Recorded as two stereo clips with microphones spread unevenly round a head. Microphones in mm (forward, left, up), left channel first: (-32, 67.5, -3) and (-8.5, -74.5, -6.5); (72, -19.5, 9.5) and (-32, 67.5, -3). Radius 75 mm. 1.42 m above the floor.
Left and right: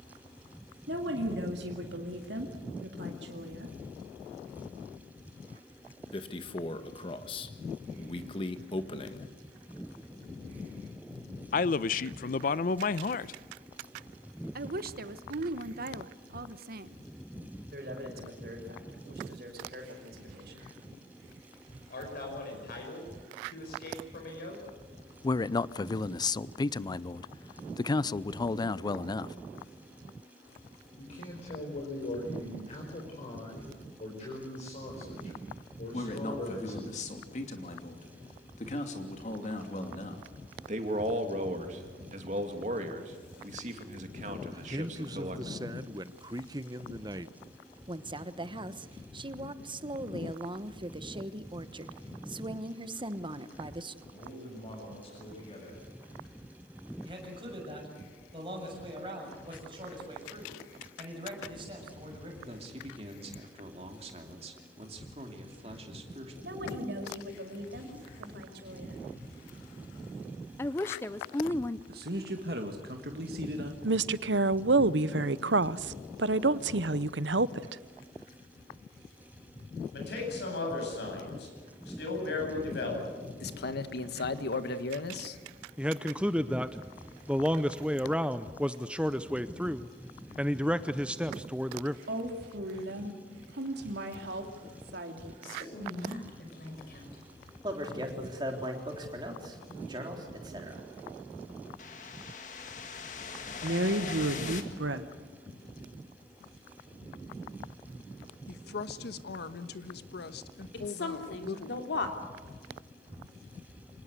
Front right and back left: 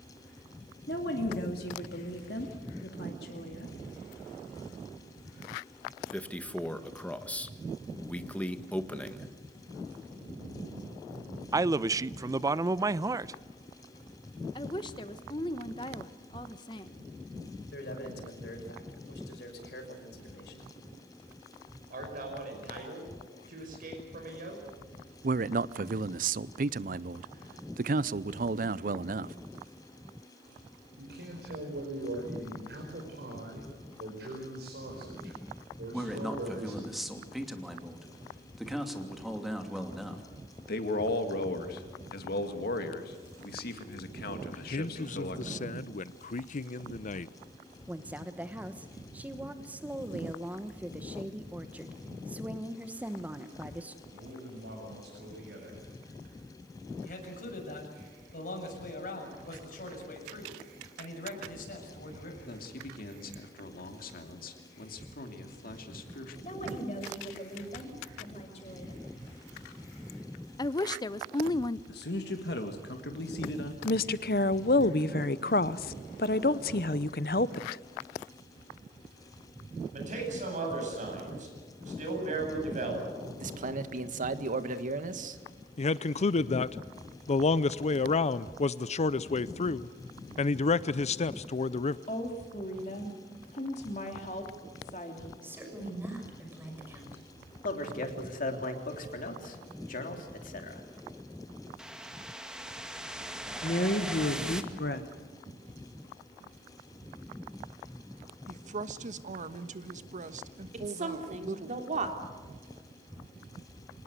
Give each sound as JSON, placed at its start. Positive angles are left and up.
{"t": 0.9, "sound": "a woman speaking", "azimuth_deg": -65, "distance_m": 2.0}
{"t": 6.1, "sound": "a man speaking", "azimuth_deg": 40, "distance_m": 1.6}
{"t": 11.5, "sound": "a man speaking", "azimuth_deg": 75, "distance_m": 0.6}
{"t": 14.6, "sound": "a woman speaking", "azimuth_deg": -105, "distance_m": 1.1}
{"t": 17.7, "sound": "a man speaking", "azimuth_deg": -50, "distance_m": 6.0}
{"t": 21.9, "sound": "a man speaking", "azimuth_deg": 120, "distance_m": 5.5}
{"t": 25.2, "sound": "a man speaking", "azimuth_deg": 160, "distance_m": 0.6}
{"t": 31.0, "sound": "a man speaking", "azimuth_deg": 140, "distance_m": 5.0}
{"t": 35.9, "sound": "a man speaking", "azimuth_deg": 50, "distance_m": 3.0}
{"t": 40.6, "sound": "a man speaking", "azimuth_deg": -35, "distance_m": 2.5}
{"t": 44.5, "sound": "a man speaking", "azimuth_deg": -15, "distance_m": 0.7}
{"t": 47.9, "sound": "a woman speaking", "azimuth_deg": -140, "distance_m": 1.2}
{"t": 54.1, "sound": "a man speaking", "azimuth_deg": 150, "distance_m": 6.0}
{"t": 57.0, "sound": "a man speaking", "azimuth_deg": -20, "distance_m": 6.5}
{"t": 62.5, "sound": "a man speaking", "azimuth_deg": -25, "distance_m": 2.5}
{"t": 66.4, "sound": "a woman speaking", "azimuth_deg": -95, "distance_m": 5.0}
{"t": 70.6, "sound": "a woman speaking", "azimuth_deg": 25, "distance_m": 0.5}
{"t": 71.9, "sound": "a man speaking", "azimuth_deg": -50, "distance_m": 2.0}
{"t": 73.8, "sound": "a woman speaking", "azimuth_deg": -75, "distance_m": 0.8}
{"t": 79.9, "sound": "a man speaking", "azimuth_deg": 105, "distance_m": 9.0}
{"t": 83.4, "sound": "a man speaking", "azimuth_deg": 110, "distance_m": 1.7}
{"t": 85.8, "sound": "a man speaking", "azimuth_deg": 0, "distance_m": 0.5}
{"t": 92.1, "sound": "a woman speaking", "azimuth_deg": -90, "distance_m": 3.5}
{"t": 95.4, "sound": "a woman speaking", "azimuth_deg": 65, "distance_m": 6.5}
{"t": 97.6, "sound": "a man speaking", "azimuth_deg": -15, "distance_m": 3.5}
{"t": 101.8, "sound": "a whoosh", "azimuth_deg": 55, "distance_m": 2.0}
{"t": 103.6, "sound": "a woman speaking", "azimuth_deg": -70, "distance_m": 1.1}
{"t": 108.5, "sound": "a woman speaking", "azimuth_deg": 105, "distance_m": 1.3}
{"t": 110.7, "sound": "a woman speaking", "azimuth_deg": 105, "distance_m": 3.5}